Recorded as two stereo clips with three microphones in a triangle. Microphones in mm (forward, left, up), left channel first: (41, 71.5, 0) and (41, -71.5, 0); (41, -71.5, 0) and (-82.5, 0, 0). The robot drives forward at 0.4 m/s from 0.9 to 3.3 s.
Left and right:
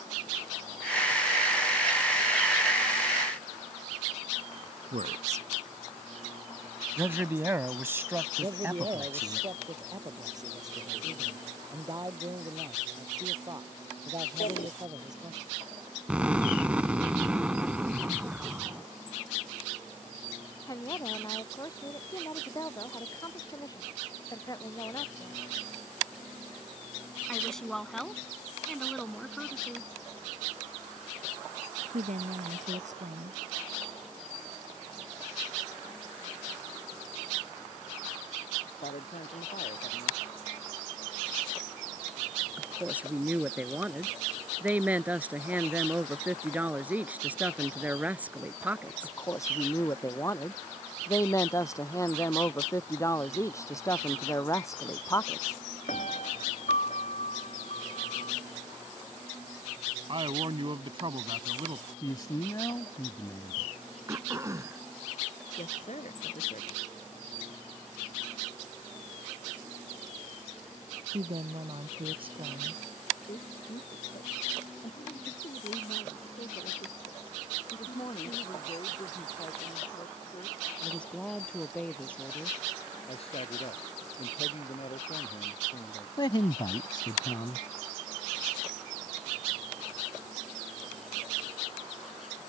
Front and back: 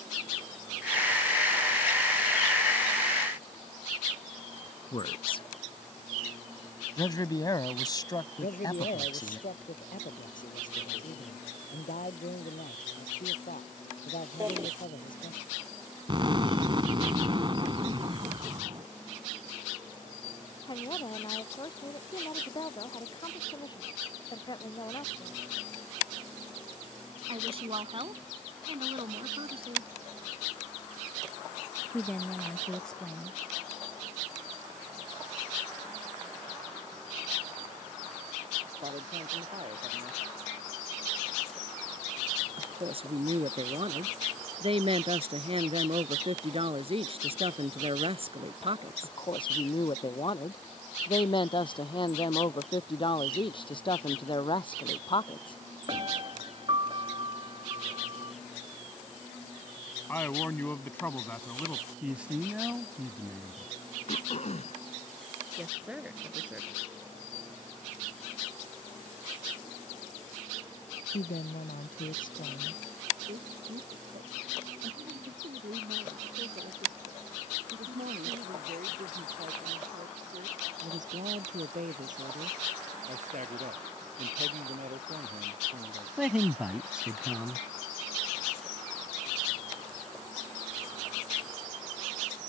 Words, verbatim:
Words. Judge Ribeiro was struck with Judge epilepsy. Was struck with epilepsy yesterday evening and died during the night at two o'clock without having recovered his consciousness. Henrietta and I, of course, knew that Fiammetta de Belleville had accomplished her mission, but apparently no one else did. I wish you all health and a little more courtesy. He then went on to explain. Spotted plants in the fire, suddenly. Of course, we knew what they wanted. They meant us to hand them over fifty dollars each to stuff into their rascally pockets. Of course, we knew what they wanted. They meant us to hand them over fifty dollars each to stuff into their rascally pockets. I warn you of the trouble that a little... Do you see now? He demanded. Yes, sir, said the servant. He then went on to explain. This street is quite unconceivably non-social at this point. This morning she was very businesslike in her short skirt. I was glad to obey this order. I staggered up, and pegging the metal from him, turned our... Let him bite, said Tom.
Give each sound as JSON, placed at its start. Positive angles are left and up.
{"t": 4.9, "sound": "a man speaking", "azimuth_deg": -70}
{"t": 7.0, "sound": "a man speaking", "azimuth_deg": -35}
{"t": 8.4, "sound": "a man speaking", "azimuth_deg": -30}
{"t": 14.4, "sound": "a drawer", "azimuth_deg": 85}
{"t": 16.1, "sound": "an explosion", "azimuth_deg": -170}
{"t": 20.7, "sound": "a woman speaking", "azimuth_deg": 25}
{"t": 27.3, "sound": "a woman speaking", "azimuth_deg": 175}
{"t": 31.9, "sound": "a woman speaking", "azimuth_deg": -115}
{"t": 38.8, "sound": "a man speaking", "azimuth_deg": 110}
{"t": 42.6, "sound": "a woman speaking", "azimuth_deg": -165}
{"t": 49.0, "sound": "a woman speaking", "azimuth_deg": 25}
{"t": 55.9, "sound": "a piano", "azimuth_deg": 105}
{"t": 60.1, "sound": "a man speaking", "azimuth_deg": -95}
{"t": 62.0, "sound": "a man speaking", "azimuth_deg": 80}
{"t": 64.1, "sound": "throat clearing", "azimuth_deg": -25}
{"t": 65.6, "sound": "a woman speaking", "azimuth_deg": 70}
{"t": 71.1, "sound": "a woman speaking", "azimuth_deg": -40}
{"t": 73.3, "sound": "a woman speaking", "azimuth_deg": 130}
{"t": 77.8, "sound": "a woman speaking", "azimuth_deg": 145}
{"t": 80.8, "sound": "a woman speaking", "azimuth_deg": 170}
{"t": 83.1, "sound": "a man speaking", "azimuth_deg": 130}
{"t": 86.2, "sound": "a man speaking", "azimuth_deg": 70}